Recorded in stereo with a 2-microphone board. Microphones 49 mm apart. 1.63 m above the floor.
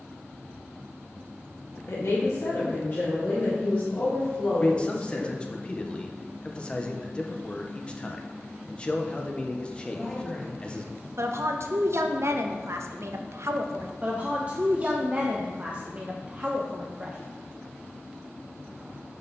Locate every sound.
1.9 s a woman speaking: 80° left, 1.2 m; by 5.4 s 15° left (ahead or behind), 3.5 m
4.6 s a man speaking: 25° left (ahead or behind), 0.6 m
9.9 s a woman speaking: centre (ahead or behind), 1.9 m
11.2 s a woman speaking: 65° right (ahead or behind), 0.5 m
14.0 s a woman speaking: 25° right (ahead or behind), 0.5 m